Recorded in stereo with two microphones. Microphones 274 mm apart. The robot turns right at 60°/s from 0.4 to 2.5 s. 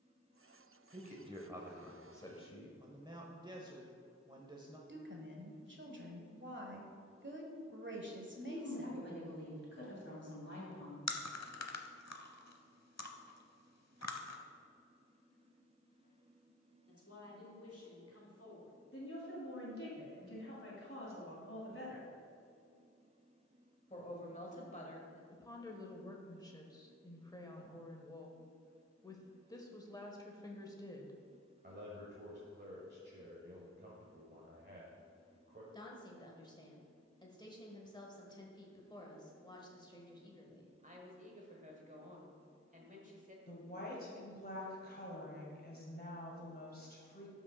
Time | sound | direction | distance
0.9 | a man speaking | 55° right | 1.1 m
2.8 | a man speaking | 15° right (ahead or behind) | 0.9 m
4.9 | a woman speaking | 45° right (ahead or behind) | 1.3 m
8.5 | a woman speaking | 45° left (ahead or behind) | 2.5 m
11.1 | chewing | 70° left (ahead or behind) | 0.6 m
16.9 | a woman speaking | 60° left (ahead or behind) | 2 m
18.9 | a woman speaking | 50° left (ahead or behind) | 2.5 m
23.9 | a woman speaking | 25° left (ahead or behind) | 1.3 m
25.3 | a woman speaking | 15° left (ahead or behind) | 0.9 m
31.6 | a man speaking | 40° right (ahead or behind) | 1.2 m
35.7 | a woman speaking | 15° left (ahead or behind) | 1.2 m
40.8 | a woman speaking | 30° right (ahead or behind) | 1.4 m
43.5 | a woman speaking | 35° left (ahead or behind) | 2 m